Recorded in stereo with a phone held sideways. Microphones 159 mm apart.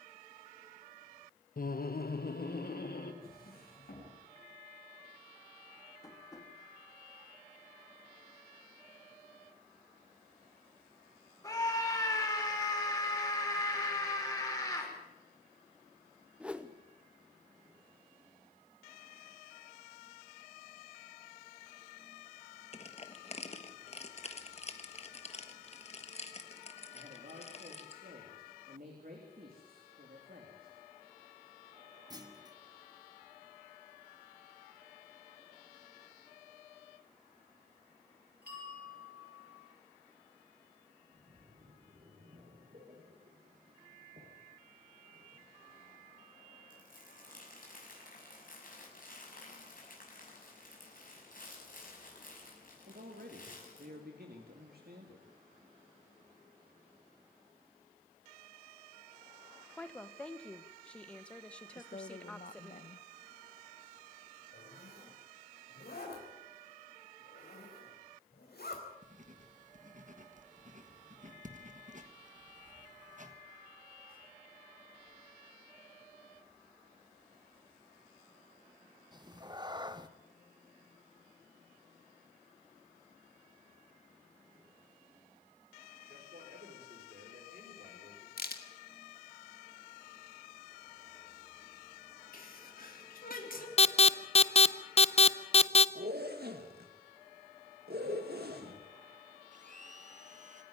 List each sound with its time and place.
1.6 s laughter: 60° left (ahead or behind), 0.7 m; by 3.1 s 75° left (ahead or behind), 2.5 m
3.2 s a drawer: 70° left (ahead or behind), 8 m
6.0 s tapping: 20° left (ahead or behind), 3 m
11.4 s a scream: 20° left (ahead or behind), 5.5 m
16.4 s a whoosh: 5° right (ahead or behind), 1.0 m
22.7 s crushing: 40° left (ahead or behind), 1.4 m
26.9 s a man speaking: 65° right (ahead or behind), 3.5 m
32.1 s a clunk: 25° right (ahead or behind), 1.6 m
38.4 s a bell: 80° right, 7 m
41.1 s a splash: 55° right (ahead or behind), 6.5 m
46.7 s crumpling: 60° left (ahead or behind), 6 m
52.9 s a man speaking: 80° right, 2 m
59.7 s a woman speaking: 5° left (ahead or behind), 1.1 m
61.7 s a woman speaking: 55° left (ahead or behind), 1.0 m
64.5 s a zipper: 80° left, 4 m
69.0 s writing: 50° right (ahead or behind), 1.5 m
72.5 s keys jangling: 65° left (ahead or behind), 7.5 m
79.1 s a cat meowing: 25° right (ahead or behind), 1.0 m
86.1 s a man speaking: 85° right, 5.5 m
88.4 s a crack: 70° left (ahead or behind), 2 m
92.3 s a sneeze: 65° left (ahead or behind), 3.5 m
93.8 s an alarm: 40° left (ahead or behind), 0.6 m
96.0 s a zipper: 80° right, 2 m
99.5 s a blender: 50° right (ahead or behind), 1.5 m